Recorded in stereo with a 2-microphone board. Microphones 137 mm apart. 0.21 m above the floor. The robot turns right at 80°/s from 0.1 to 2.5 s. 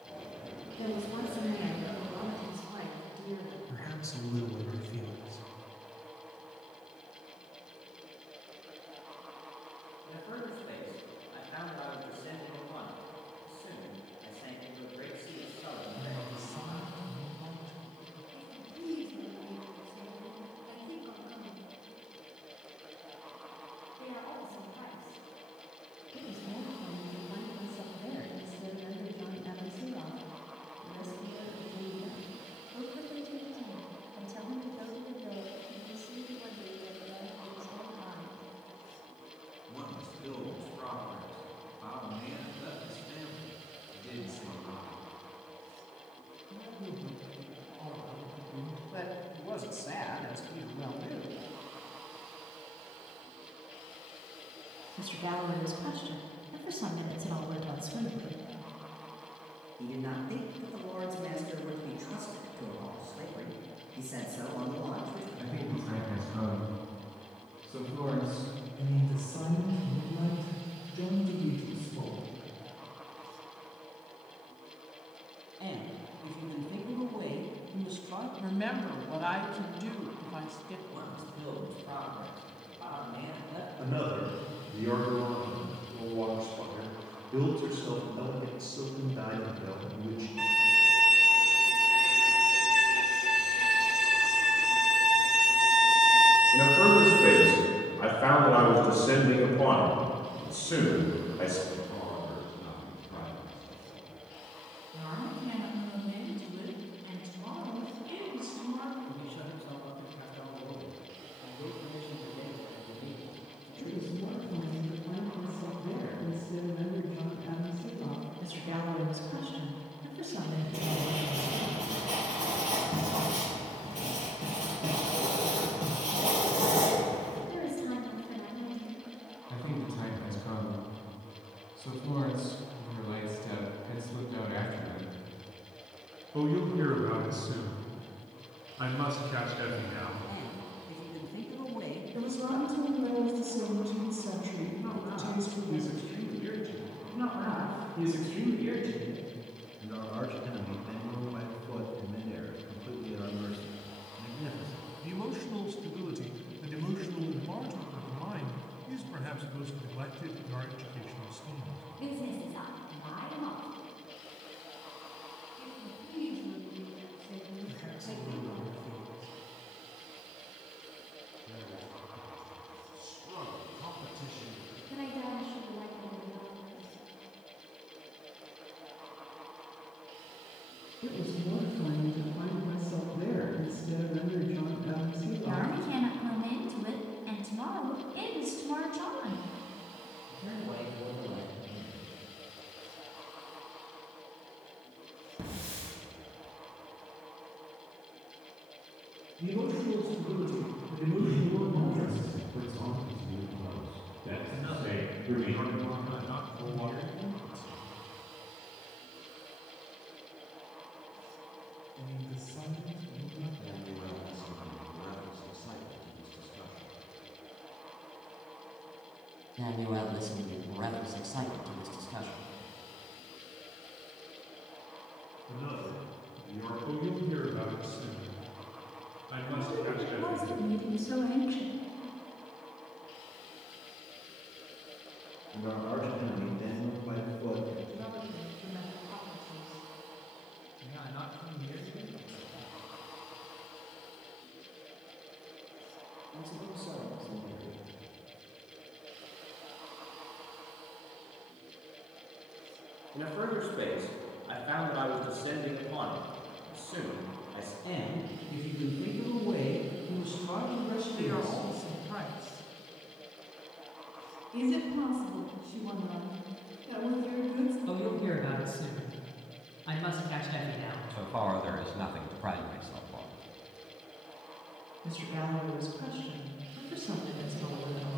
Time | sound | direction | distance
0.8 | a woman speaking | 90° left | 3 m
3.7 | a man speaking | 25° left (ahead or behind) | 1.1 m
10.1 | a man speaking | 45° left (ahead or behind) | 2.5 m
16.0 | a man speaking | 25° right (ahead or behind) | 1.4 m
18.3 | a woman speaking | 40° right (ahead or behind) | 2 m
24.0 | a woman speaking | 65° left (ahead or behind) | 4 m
26.1 | a woman speaking | 25° left (ahead or behind) | 1.2 m
32.7 | a woman speaking | 25° right (ahead or behind) | 1.3 m
39.7 | a man speaking | 5° left (ahead or behind) | 2.5 m
46.5 | a woman speaking | 35° right (ahead or behind) | 1.9 m
48.9 | a man speaking | 20° left (ahead or behind) | 1.3 m
55.0 | a woman speaking | 45° right (ahead or behind) | 1.4 m
59.8 | a man speaking | 25° right (ahead or behind) | 3 m
65.4 | a man speaking | 25° right (ahead or behind) | 2.5 m
68.8 | a man speaking | 45° left (ahead or behind) | 4.5 m
75.6 | a woman speaking | 40° right (ahead or behind) | 1.1 m
78.4 | a woman speaking | centre (ahead or behind) | 1.0 m
80.9 | a man speaking | 55° right (ahead or behind) | 3.5 m
83.8 | a man speaking | 30° right (ahead or behind) | 3.5 m
90.4 | a violin | 5° right (ahead or behind) | 1.0 m
96.5 | a man speaking | 25° left (ahead or behind) | 3.5 m
101.7 | a man speaking | 75° left (ahead or behind) | 4 m
104.9 | a woman speaking | 35° right (ahead or behind) | 2.5 m
109.1 | a man speaking | 65° left (ahead or behind) | 2.5 m
113.8 | a woman speaking | 45° left (ahead or behind) | 1.9 m
118.4 | a woman speaking | 65° right (ahead or behind) | 2.5 m
120.7 | writing | 75° right (ahead or behind) | 4 m
127.5 | a woman speaking | 65° left (ahead or behind) | 3 m
129.5 | a man speaking | 40° left (ahead or behind) | 1.9 m
136.3 | a man speaking | 35° right (ahead or behind) | 2.0 m
140.3 | a woman speaking | 25° left (ahead or behind) | 1.2 m
142.1 | a woman speaking | 55° right (ahead or behind) | 2.5 m
144.8 | a woman speaking | 25° left (ahead or behind) | 2.0 m
147.1 | a woman speaking | 25° right (ahead or behind) | 3 m
149.8 | a man speaking | centre (ahead or behind) | 1.8 m
155.0 | a man speaking | 5° right (ahead or behind) | 1.0 m
162.0 | a woman speaking | 70° left (ahead or behind) | 4 m
165.6 | a woman speaking | 15° left (ahead or behind) | 1.9 m
167.7 | a man speaking | 30° left (ahead or behind) | 1.5 m
171.5 | a man speaking | 40° right (ahead or behind) | 1.5 m
174.9 | a woman speaking | 10° right (ahead or behind) | 3 m
181.0 | a woman speaking | 45° left (ahead or behind) | 1.9 m
185.4 | a woman speaking | 20° right (ahead or behind) | 1.0 m
190.3 | a man speaking | 65° right (ahead or behind) | 4.5 m
195.4 | a hiss | 50° right (ahead or behind) | 3.5 m
199.4 | a man speaking | 60° right (ahead or behind) | 3.5 m
201.2 | a man speaking | 65° right (ahead or behind) | 2.5 m
204.5 | a man speaking | 50° right (ahead or behind) | 2 m
205.9 | a man speaking | 45° left (ahead or behind) | 1.4 m
212.0 | a man speaking | 25° left (ahead or behind) | 3.5 m
213.6 | a man speaking | 40° left (ahead or behind) | 1.7 m
219.6 | a man speaking | 35° right (ahead or behind) | 1.4 m
225.5 | a man speaking | 55° left (ahead or behind) | 2 m
226.8 | a man speaking | 45° right (ahead or behind) | 2.5 m
229.5 | a woman speaking | 20° left (ahead or behind) | 2 m
235.5 | a man speaking | 65° left (ahead or behind) | 3.5 m
237.9 | a woman speaking | 30° right (ahead or behind) | 2.5 m
240.8 | a man speaking | 45° left (ahead or behind) | 1.9 m
246.3 | a man speaking | 45° right (ahead or behind) | 4 m
253.1 | a man speaking | 50° right (ahead or behind) | 2.5 m
257.8 | a woman speaking | 35° left (ahead or behind) | 1.5 m
261.2 | a woman speaking | 5° right (ahead or behind) | 1.9 m
264.5 | a woman speaking | 60° right (ahead or behind) | 2.5 m
267.9 | a man speaking | 45° left (ahead or behind) | 1.9 m
271.1 | a man speaking | 10° right (ahead or behind) | 0.9 m
275.0 | a woman speaking | 40° right (ahead or behind) | 2.5 m